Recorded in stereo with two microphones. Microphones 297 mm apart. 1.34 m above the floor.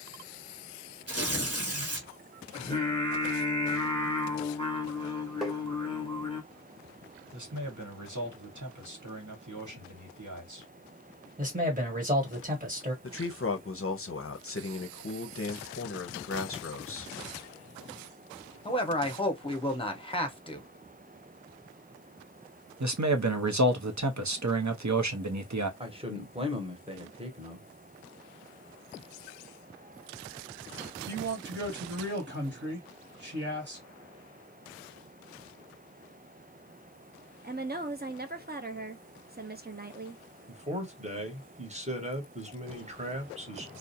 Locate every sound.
1.1 s tearing paper: 55° right (ahead or behind), 1.0 m
2.5 s singing: 15° left (ahead or behind), 0.9 m
5.4 s tapping: centre (ahead or behind), 0.7 m
7.3 s a man speaking: 75° right (ahead or behind), 1.1 m
11.4 s a man speaking: 25° right (ahead or behind), 1.2 m
13.0 s a man speaking: 45° left (ahead or behind), 0.6 m
18.6 s a man speaking: 15° left (ahead or behind), 0.7 m
22.8 s a man speaking: 65° right (ahead or behind), 0.6 m
25.8 s a man speaking: 20° right (ahead or behind), 0.9 m
31.1 s a man speaking: 45° right (ahead or behind), 1.1 m
37.4 s a woman speaking: 35° right (ahead or behind), 0.6 m
40.5 s a man speaking: 25° right (ahead or behind), 0.9 m